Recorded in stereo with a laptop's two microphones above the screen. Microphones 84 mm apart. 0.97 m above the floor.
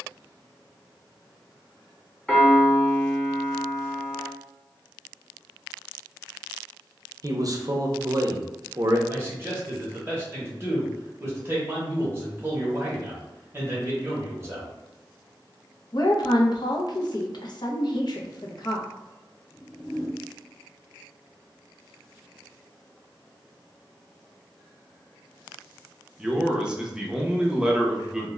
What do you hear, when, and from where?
2.3 s a piano: 5° left (ahead or behind), 1.1 m
7.2 s a man speaking: 45° right (ahead or behind), 0.5 m
9.1 s a man speaking: 30° right (ahead or behind), 0.9 m
15.9 s a woman speaking: 55° left (ahead or behind), 0.5 m
19.5 s a whoosh: 10° left (ahead or behind), 0.5 m
26.2 s a man speaking: 10° right (ahead or behind), 0.6 m